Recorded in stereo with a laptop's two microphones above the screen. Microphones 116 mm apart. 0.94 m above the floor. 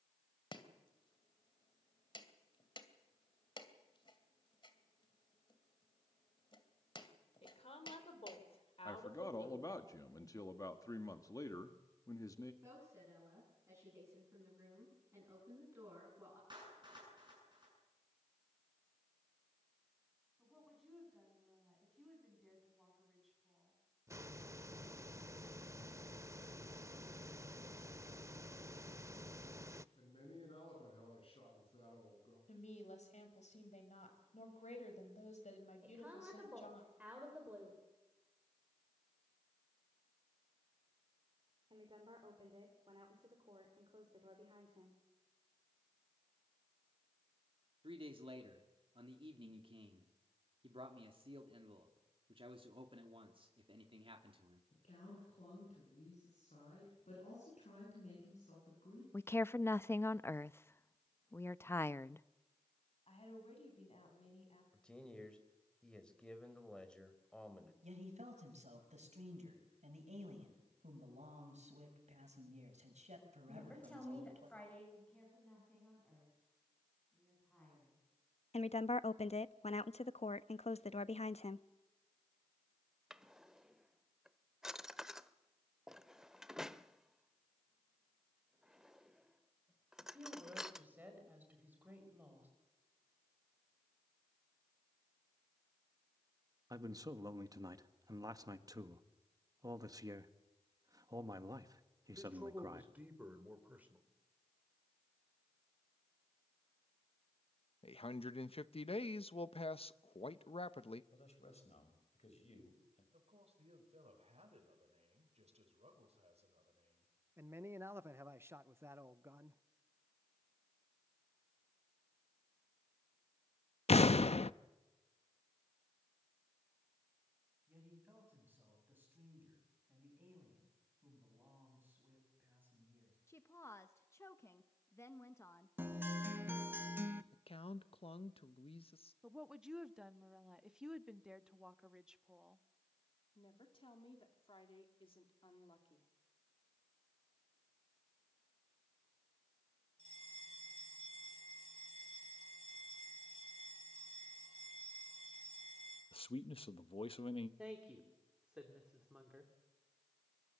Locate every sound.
0.5 s chopping: 45° left (ahead or behind), 3 m
7.4 s a woman speaking: 60° left (ahead or behind), 4.5 m
8.8 s a man speaking: 30° left (ahead or behind), 1.5 m
12.6 s a woman speaking: 25° right (ahead or behind), 9 m
16.5 s a clap: 45° right (ahead or behind), 7.5 m
20.4 s a woman speaking: centre (ahead or behind), 9 m
24.1 s a hiss: 25° right (ahead or behind), 0.7 m
29.9 s a man speaking: 55° left (ahead or behind), 9.5 m
32.5 s a woman speaking: 85° left, 6 m
35.8 s a woman speaking: 15° right (ahead or behind), 3.5 m
41.7 s a woman speaking: 50° right (ahead or behind), 3 m
47.8 s a man speaking: 50° right (ahead or behind), 2.5 m
54.7 s a woman speaking: 85° left, 9 m
59.1 s a woman speaking: 20° left (ahead or behind), 0.6 m
63.1 s a woman speaking: 60° left (ahead or behind), 6.5 m
64.7 s a man speaking: 10° left (ahead or behind), 4 m
67.8 s a man speaking: 80° right, 6.5 m
73.5 s a woman speaking: 10° left (ahead or behind), 7 m
74.9 s a woman speaking: 10° left (ahead or behind), 6.5 m
78.5 s a woman speaking: 65° left (ahead or behind), 0.8 m
83.1 s a drawer: 5° right (ahead or behind), 0.9 m
90.0 s a woman speaking: 15° right (ahead or behind), 5.5 m
96.7 s a man speaking: 30° right (ahead or behind), 1.6 m
102.2 s a man speaking: 15° right (ahead or behind), 2.5 m
107.8 s a man speaking: 55° left (ahead or behind), 0.7 m
111.1 s a man speaking: 70° left (ahead or behind), 5.5 m
113.1 s a man speaking: 65° right (ahead or behind), 5 m
117.4 s a man speaking: 20° right (ahead or behind), 0.7 m
123.9 s an explosion: 65° left (ahead or behind), 0.6 m
127.7 s a man speaking: 20° right (ahead or behind), 8 m
133.3 s a woman speaking: 25° left (ahead or behind), 0.9 m
135.8 s a guitar: 20° right (ahead or behind), 0.8 m
137.3 s a woman speaking: 55° left (ahead or behind), 0.8 m
139.2 s a woman speaking: 5° right (ahead or behind), 1.1 m
143.3 s a woman speaking: 50° left (ahead or behind), 2 m
150.0 s a bell: 65° right (ahead or behind), 4.5 m
156.1 s a man speaking: 50° left (ahead or behind), 0.8 m
157.6 s a woman speaking: 10° right (ahead or behind), 2 m